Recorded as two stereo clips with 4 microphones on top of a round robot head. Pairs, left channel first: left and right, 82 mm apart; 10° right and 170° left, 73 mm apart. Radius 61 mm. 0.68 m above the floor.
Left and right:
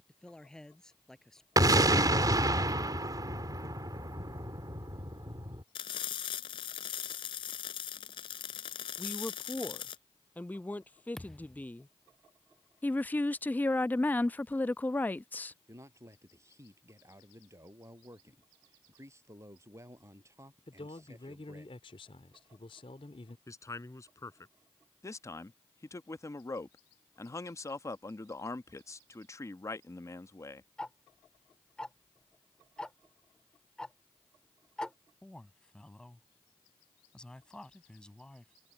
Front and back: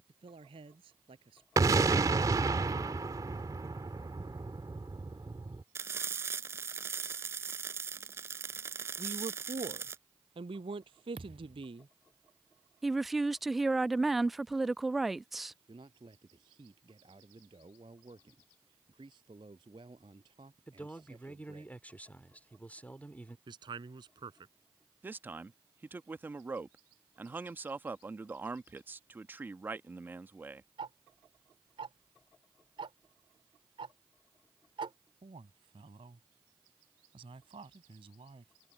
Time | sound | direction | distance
0.1 | a man speaking | 170° left | ?
1.6 | an explosion | 135° right | ?
5.8 | frying | 115° left | ?
9.0 | a woman speaking | 160° left | ?
11.2 | a thud | 175° left | ?
12.8 | a woman speaking | 85° left | ?
15.7 | a man speaking | 145° right | ?
20.7 | a man speaking | 60° left | ?
23.5 | a man speaking | 145° left | ?
25.0 | a man speaking | 120° left | ?
30.8 | ticking | 170° left | ?
35.2 | a woman speaking | 170° left | ?